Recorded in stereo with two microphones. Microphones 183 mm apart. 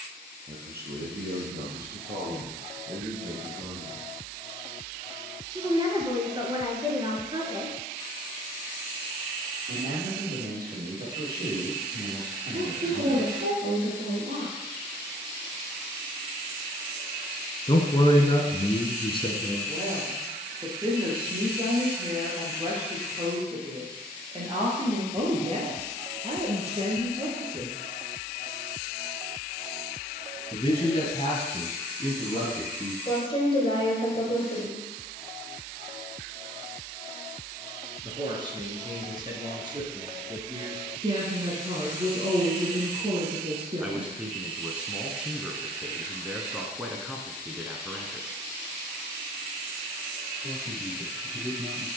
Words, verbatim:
Ecco, su, e ti galleggiamo, si follow, every vertical line. She will never believe but what I did it on purpose. An Amazon remains for me, but for two minutes. These people are totally different now. Don't worry about me, he said then. Well, the fiddler smoothed down his hair and brushed his clothes a bit, and afternoon, oh yes, I understand you perfectly. The vision that passed me interrupted the fostering desire for publicity. The horse maintained his headlong swiftness with ears. Dancing that heart was always an incorrigible skill. I was taken into a small chamber of the cave and there saw quite a complicated apparatus. What could be this? It did not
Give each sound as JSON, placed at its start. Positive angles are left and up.
{"t": 0.5, "sound": "a man speaking", "side_deg": -60, "distance_m": 2.5}
{"t": 5.5, "sound": "a woman speaking", "side_deg": -25, "distance_m": 1.9}
{"t": 9.7, "sound": "a man speaking", "side_deg": -55, "distance_m": 4.0}
{"t": 12.5, "sound": "a woman speaking", "side_deg": -55, "distance_m": 2.5}
{"t": 17.7, "sound": "a man speaking", "side_deg": 30, "distance_m": 1.1}
{"t": 19.7, "sound": "a woman speaking", "side_deg": -30, "distance_m": 3.0}
{"t": 25.1, "sound": "a woman speaking", "side_deg": -35, "distance_m": 2.5}
{"t": 30.5, "sound": "a man speaking", "side_deg": 25, "distance_m": 2.0}
{"t": 33.0, "sound": "a woman speaking", "side_deg": 25, "distance_m": 3.0}
{"t": 38.0, "sound": "a man speaking", "side_deg": -25, "distance_m": 2.0}
{"t": 41.0, "sound": "a woman speaking", "side_deg": -30, "distance_m": 1.6}
{"t": 43.8, "sound": "a man speaking", "side_deg": -5, "distance_m": 1.0}
{"t": 50.4, "sound": "a man speaking", "side_deg": -60, "distance_m": 5.0}